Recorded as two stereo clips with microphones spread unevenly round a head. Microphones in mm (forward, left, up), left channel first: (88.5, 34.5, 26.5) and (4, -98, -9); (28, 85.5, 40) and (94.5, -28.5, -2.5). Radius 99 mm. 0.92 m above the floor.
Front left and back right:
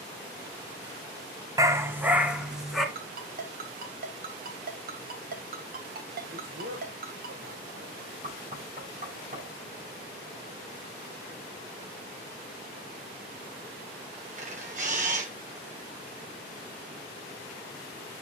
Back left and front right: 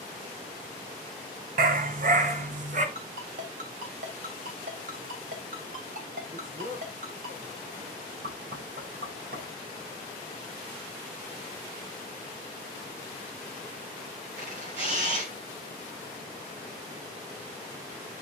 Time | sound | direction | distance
1.6 | a dog barking | 50° right | 1.4 m
3.0 | a ringtone | 100° right | 3 m
6.3 | a man speaking | 105° right | 4 m
8.2 | knocking | 90° right | 7.5 m
14.4 | a camera shutter | 90° right | 6 m